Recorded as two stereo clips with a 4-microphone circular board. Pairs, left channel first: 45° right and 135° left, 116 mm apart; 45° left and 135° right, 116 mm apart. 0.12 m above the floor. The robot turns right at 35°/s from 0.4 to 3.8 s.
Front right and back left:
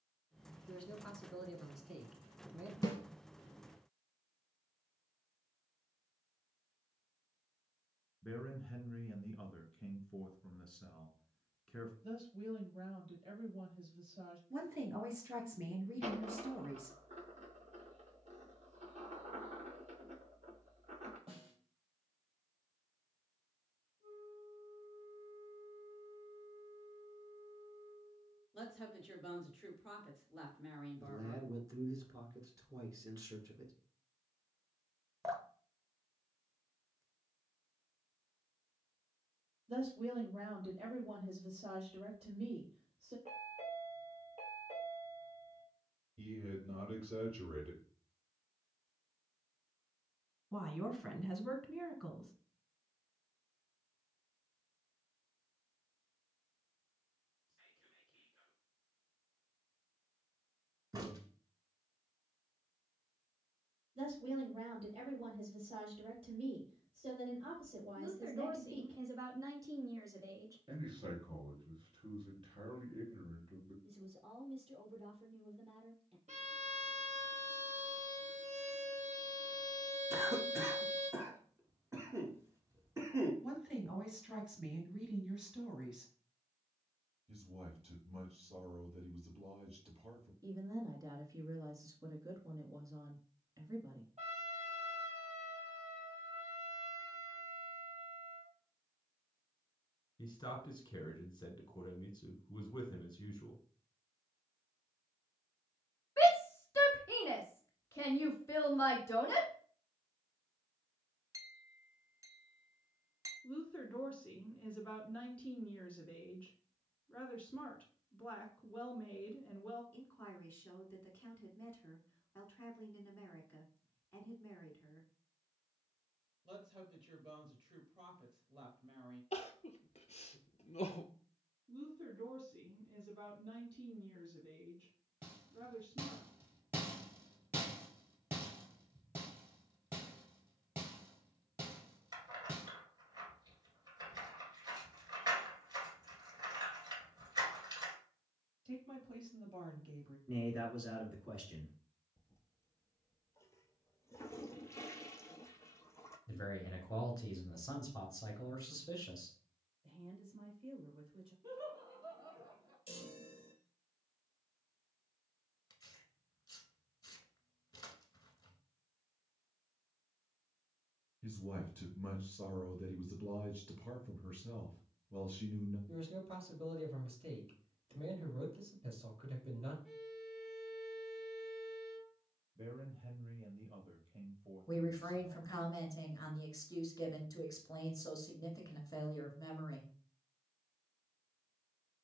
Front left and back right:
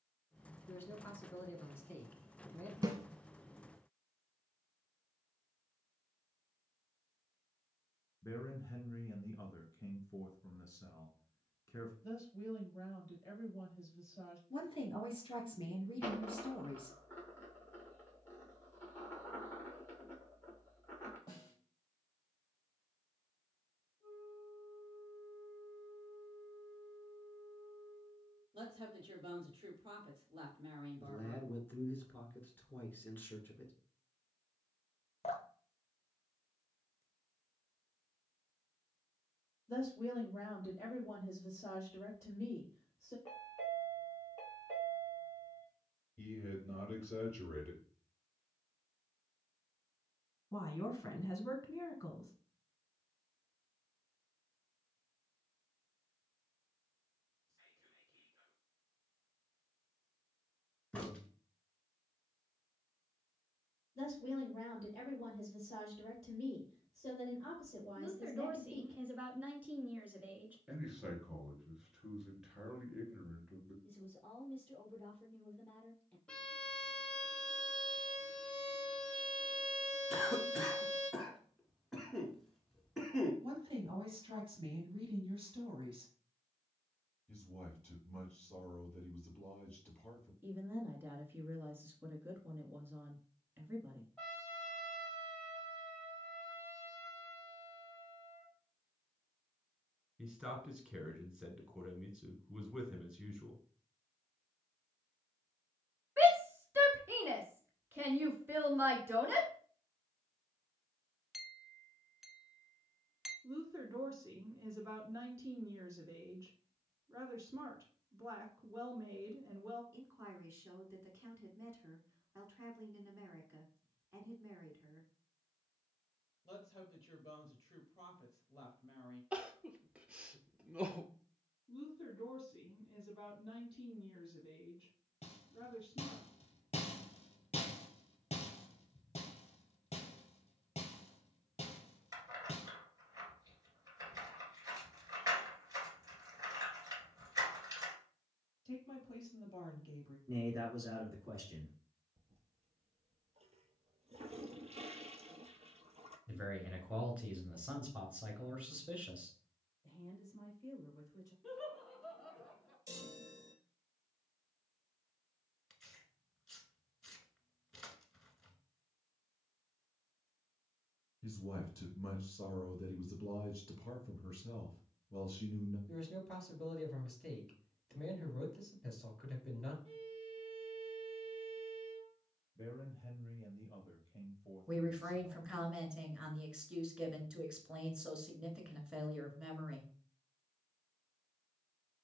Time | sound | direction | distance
0.7 | a man speaking | 15° left | 1.1 m
2.8 | a snare drum | 95° right | 1.7 m
8.2 | a man speaking | 35° left | 1.5 m
12.0 | a woman speaking | 105° left | 2.5 m
14.5 | a woman speaking | 80° left | 2.5 m
16.0 | a dropped coin | 115° left | 2.5 m
21.3 | a snare drum | 105° left | 2.5 m
24.0 | a flute | 90° left | 3.5 m
28.5 | a woman speaking | 135° right | 1.7 m
31.0 | a man speaking | 105° left | 1.4 m
35.2 | dripping | 75° left | 0.9 m
39.7 | a woman speaking | 110° left | 3 m
43.2 | a chime | 110° left | 2.5 m
46.2 | a man speaking | 110° left | 3.5 m
50.5 | a woman speaking | 40° left | 1.3 m
57.5 | whispering | 150° right | 1.7 m
60.9 | a crack | 115° left | 1.2 m
64.0 | a woman speaking | 105° left | 3 m
68.0 | a woman speaking | 160° left | 1.3 m
70.7 | a man speaking | 140° left | 2.0 m
73.8 | a woman speaking | 115° left | 2.5 m
76.3 | a violin | 125° left | 0.9 m
80.1 | a cough | 130° left | 1.5 m
83.4 | a woman speaking | 140° right | 2 m
87.3 | a man speaking | 120° left | 3.5 m
90.4 | a woman speaking | 170° left | 1.2 m
94.2 | a trumpet | 125° left | 2 m
100.2 | a man speaking | 55° right | 1.5 m
106.2 | a shout | 85° right | 1.5 m
111.3 | a clink | 140° left | 0.7 m
113.4 | a woman speaking | 110° right | 1.1 m
119.9 | a woman speaking | 90° right | 1.2 m
126.5 | a woman speaking | 95° left | 2 m
129.3 | crying | 55° right | 0.6 m
131.7 | a woman speaking | 90° left | 3.5 m
135.2 | a rattle | 65° left | 1.0 m
142.1 | keys jangling | 175° left | 1.6 m
148.7 | a woman speaking | 90° left | 2 m
150.3 | a man speaking | 155° right | 1.8 m
152.2 | a toilet flushing | 110° right | 0.5 m
156.3 | a man speaking | 65° right | 1.4 m
159.8 | a woman speaking | 100° left | 2.5 m
161.4 | laughter | 125° left | 1.4 m
162.9 | a chime | 75° right | 1.2 m
165.7 | tearing paper | 35° right | 1.0 m
171.2 | a man speaking | 75° left | 1.2 m
175.9 | a man speaking | 130° left | 2.5 m
179.8 | a violin | 140° right | 0.9 m
182.6 | a man speaking | 100° left | 2.5 m
184.7 | a woman speaking | 60° right | 1.2 m